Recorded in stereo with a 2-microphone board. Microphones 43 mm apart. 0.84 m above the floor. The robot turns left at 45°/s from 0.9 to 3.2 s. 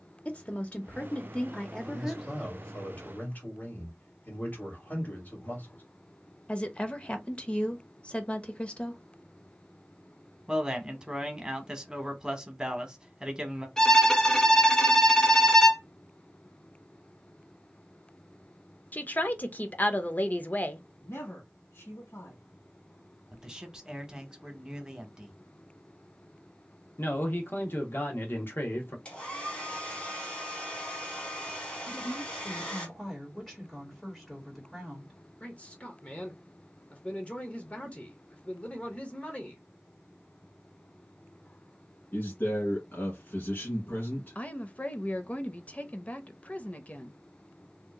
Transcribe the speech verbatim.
It's the most impertinent thing I ever These heard. clouds saw a torrential rain, in which were hundreds of mussels. Has it ever happened to you? Said Monte Cristo. Well then, in throwing out this overplus of ballast, had I given him a... She tried to keep out of the lady's way. Never, she replied. But the ship's air tanks were nearly empty. No, he claimed to have gotten it in trade from... He did not stay to inquire which had gone first over the ground. Great Scott, man. I've been enjoying his bounty. I've been living on his money. Is there a physician present? I am afraid we are going to be taken back to prison again.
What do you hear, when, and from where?
0.2 s a woman speaking: 75° left, 0.7 m; by 2.3 s 10° left, 0.7 m
1.9 s a man speaking: 170° right, 2.0 m; by 5.8 s 125° left, 2.0 m
6.5 s a woman speaking: 25° left (ahead or behind), 0.6 m
10.5 s a man speaking: 15° right (ahead or behind), 0.9 m
13.8 s a violin: 10° left (ahead or behind), 0.7 m
18.9 s a woman speaking: 40° left (ahead or behind), 0.6 m
21.0 s a man speaking: 60° left (ahead or behind), 1.5 m
23.3 s a man speaking: 15° right (ahead or behind), 0.9 m
27.0 s a man speaking: 60° left (ahead or behind), 1.1 m
29.1 s a hair dryer: 25° left (ahead or behind), 1.9 m
31.9 s a woman speaking: 5° left (ahead or behind), 1.3 m
35.4 s a man speaking: 35° left (ahead or behind), 0.8 m
42.1 s a man speaking: 45° left (ahead or behind), 1.3 m
44.4 s a woman speaking: 35° left (ahead or behind), 0.6 m